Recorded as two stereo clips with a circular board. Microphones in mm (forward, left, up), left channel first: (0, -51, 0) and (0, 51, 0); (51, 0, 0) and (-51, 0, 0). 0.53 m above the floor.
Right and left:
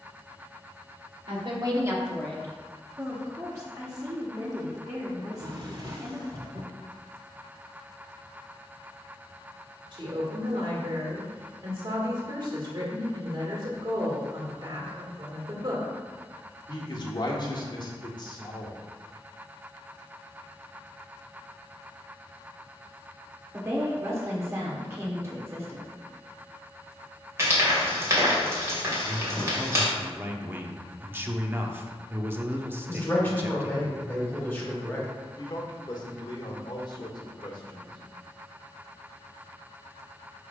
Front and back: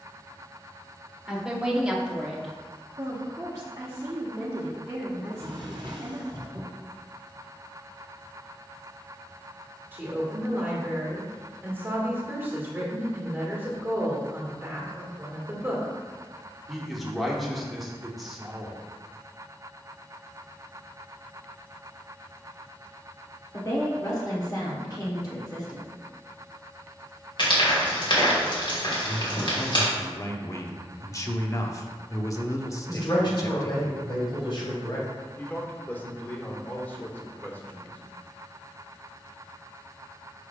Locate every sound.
1.3 s a woman speaking: 100° left, 1.6 m; by 2.5 s 105° right, 1.1 m
3.0 s a woman speaking: 135° left, 1.1 m
5.2 s a drawer: 140° left, 1.8 m
9.9 s a woman speaking: 115° left, 1.8 m
16.7 s a man speaking: 90° right, 1.2 m
23.5 s a woman speaking: 35° left, 1.3 m
27.4 s frying: 30° left, 2.5 m
29.0 s a man speaking: 35° left, 0.7 m
32.9 s a man speaking: 20° right, 2 m
35.4 s a man speaking: 65° right, 1.2 m